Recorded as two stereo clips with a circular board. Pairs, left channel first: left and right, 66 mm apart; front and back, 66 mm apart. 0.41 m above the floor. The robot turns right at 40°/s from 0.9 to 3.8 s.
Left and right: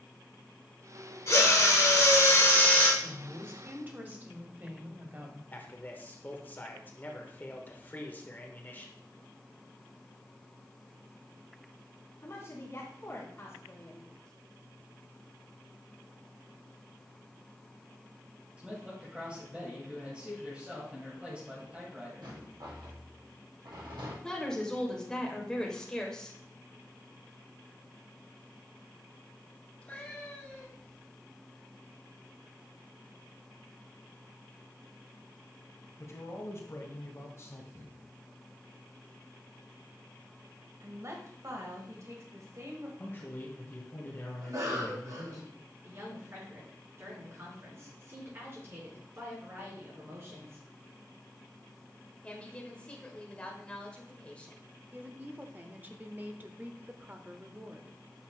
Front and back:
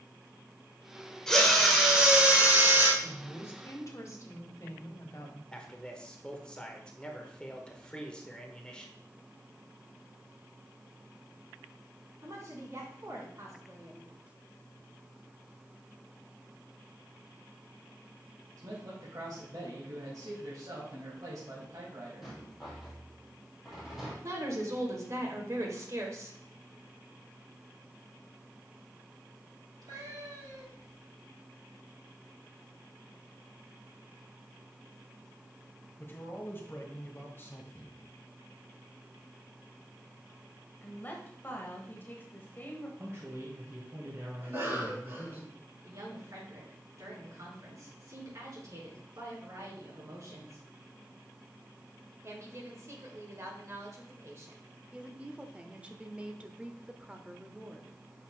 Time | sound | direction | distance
1.3 | a drill | 75° left | 1.7 m
3.0 | a woman speaking | 65° right | 1.8 m
5.5 | a man speaking | 60° left | 1.3 m
12.2 | a woman speaking | 140° left | 3 m
18.6 | a man speaking | 165° right | 2.5 m
22.2 | a rattle | 95° right | 3 m
24.2 | a woman speaking | 165° left | 1.7 m
29.8 | a cat meowing | 160° left | 4.5 m
36.0 | a man speaking | 50° left | 2.0 m
40.8 | a woman speaking | 55° right | 1.5 m
43.0 | a man speaking | 140° left | 2.5 m
44.4 | a cough | 125° right | 4.5 m
45.8 | a woman speaking | 140° right | 4 m
52.2 | a woman speaking | 155° left | 1.6 m
54.9 | a woman speaking | 120° right | 0.8 m